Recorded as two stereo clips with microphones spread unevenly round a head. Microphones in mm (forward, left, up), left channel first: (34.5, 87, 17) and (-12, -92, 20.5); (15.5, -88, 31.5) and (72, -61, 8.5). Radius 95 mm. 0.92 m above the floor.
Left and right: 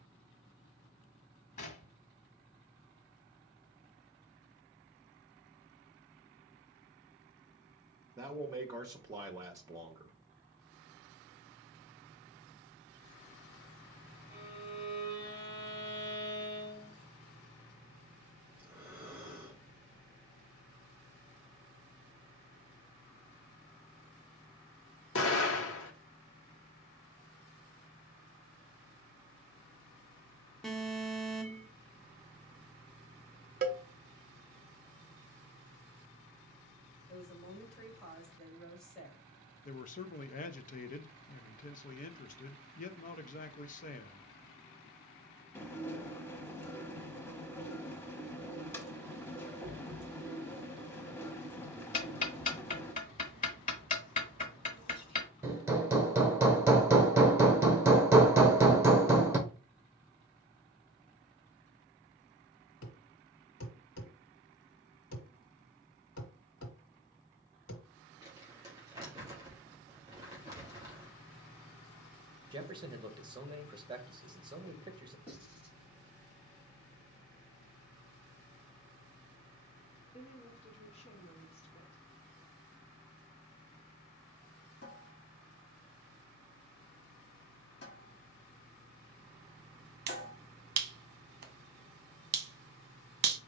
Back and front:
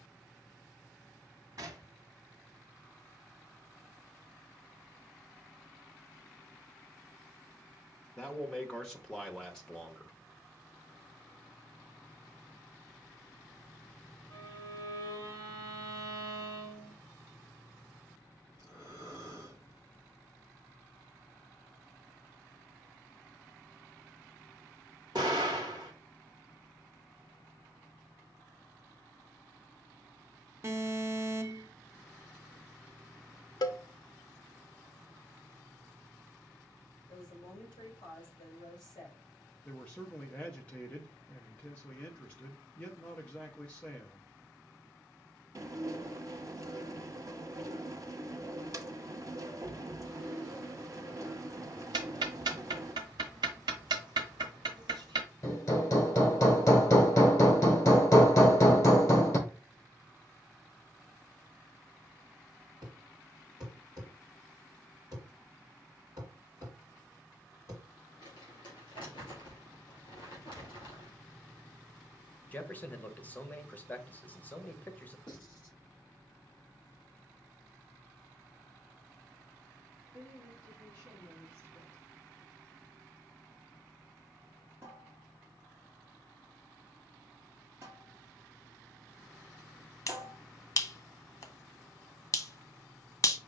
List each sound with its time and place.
1.6 s knocking: 30° left, 1.5 m
8.2 s a man speaking: 45° right, 0.9 m
14.3 s a violin: 145° left, 3.5 m
18.5 s breathing: 175° left, 1.6 m
25.1 s an explosion: 95° left, 1.0 m
30.6 s an alarm: 10° right, 0.8 m
33.6 s a cowbell: 150° right, 0.5 m
37.1 s a woman speaking: 160° left, 2 m
39.6 s a man speaking: 120° left, 0.6 m
45.5 s dishes clattering: straight ahead, 1.1 m
51.9 s ticking: 30° left, 1.3 m
55.4 s hammering: straight behind, 0.9 m
62.8 s a thud: 95° left, 1.4 m
68.2 s crumpling: 175° right, 2.5 m
72.5 s a man speaking: 80° right, 1.0 m
75.3 s writing: 175° left, 2.5 m
80.1 s a woman speaking: 130° left, 1.6 m
84.8 s a cupboard door: 70° left, 1.4 m
90.1 s a finger snap: 110° right, 0.8 m